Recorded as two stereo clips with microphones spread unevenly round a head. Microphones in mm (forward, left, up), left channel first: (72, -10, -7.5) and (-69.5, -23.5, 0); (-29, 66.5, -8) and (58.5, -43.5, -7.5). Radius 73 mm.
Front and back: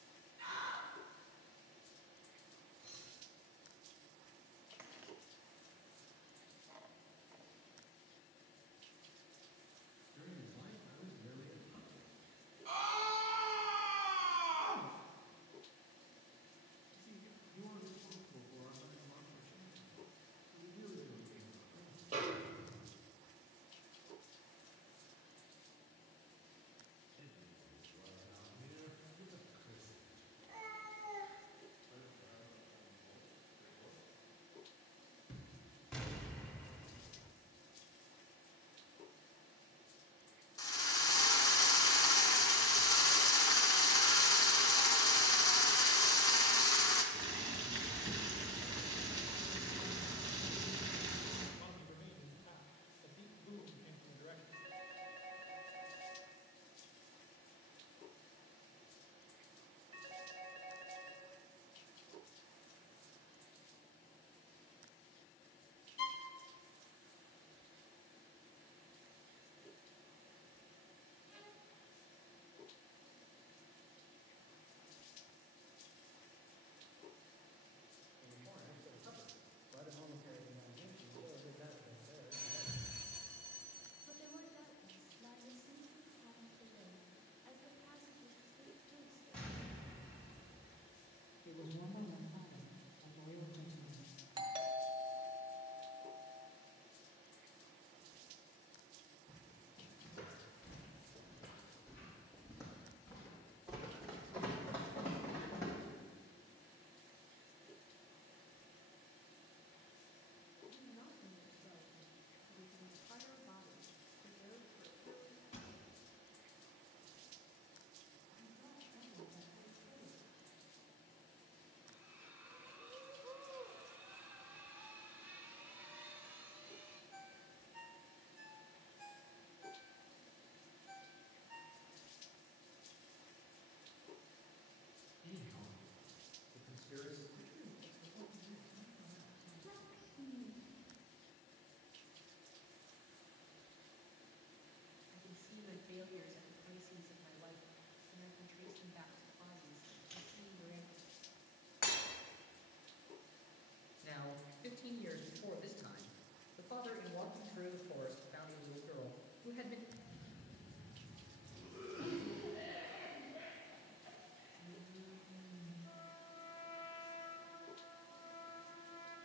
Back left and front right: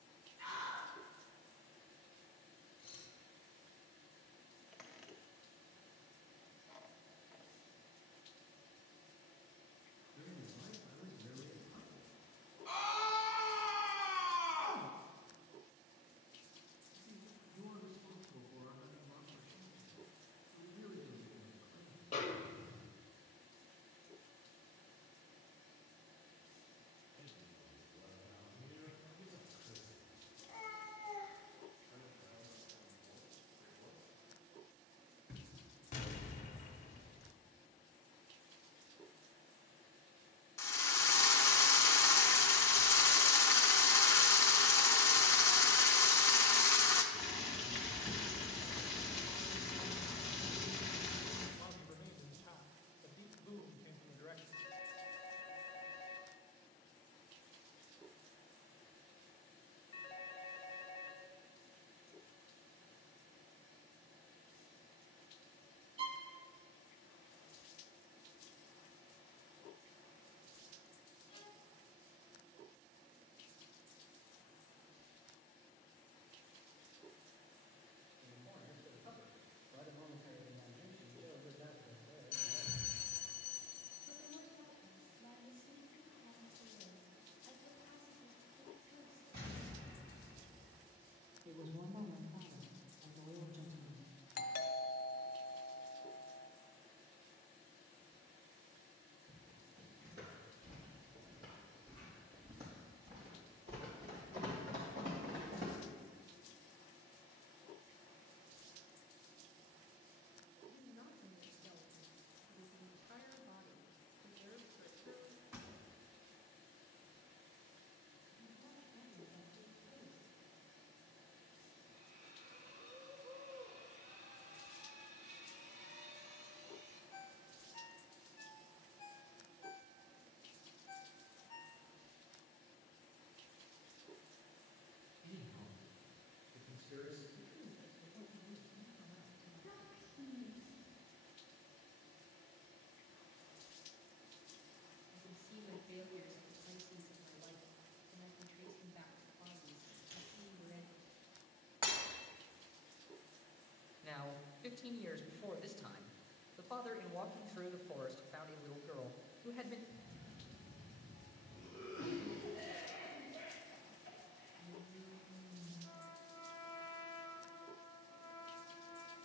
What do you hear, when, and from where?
0.4 s a scream: 120° right, 3 m
2.8 s dishes clattering: 90° left, 1.0 m
4.7 s a squeak: 135° right, 0.6 m
10.1 s a man speaking: 75° right, 2 m
12.7 s a scream: 130° right, 1.7 m
16.9 s a man speaking: 40° right, 1.5 m
22.1 s a snare drum: 160° left, 0.7 m
27.2 s a man speaking: 115° right, 1.3 m
30.4 s a cat meowing: 155° left, 1.1 m
31.9 s hammering: 40° right, 2 m
35.9 s an explosion: 90° left, 0.7 m
40.6 s a drill: 65° left, 0.7 m
47.1 s boiling: 140° right, 1.6 m
51.6 s a man speaking: 60° left, 0.7 m
54.5 s a phone ringing: 170° left, 1.1 m
66.0 s a violin: 5° left, 0.6 m
71.3 s a violin: 110° left, 0.6 m
78.2 s a man speaking: 80° right, 3 m
82.3 s a bell: 115° left, 0.9 m
84.0 s a woman speaking: 85° right, 1.7 m
89.3 s an explosion: 75° right, 1.9 m
91.5 s a woman speaking: 15° right, 1.9 m
94.4 s a doorbell: 125° left, 0.6 m
99.3 s footsteps: 70° right, 3 m; by 104.5 s 55° right, 6.5 m
103.7 s running footsteps: 90° right, 3 m; by 105.7 s 60° right, 3 m
110.7 s a woman speaking: 50° right, 1.0 m
115.5 s a pop: 10° left, 2.0 m
118.3 s a woman speaking: 100° right, 2.5 m
121.8 s a splash: 95° right, 0.6 m
127.1 s a ringtone: 115° left, 0.6 m
135.2 s a man speaking: 75° right, 0.9 m
137.3 s a woman speaking: 145° right, 0.9 m
139.5 s a child speaking: 55° right, 3 m
145.1 s a woman speaking: 105° right, 1.2 m
149.8 s scissors: 80° right, 1.1 m
151.8 s breaking glass: straight ahead, 1.8 m
154.0 s a man speaking: 40° left, 0.8 m
159.9 s a cough: 55° right, 1.3 m
165.8 s a trumpet: 70° left, 0.7 m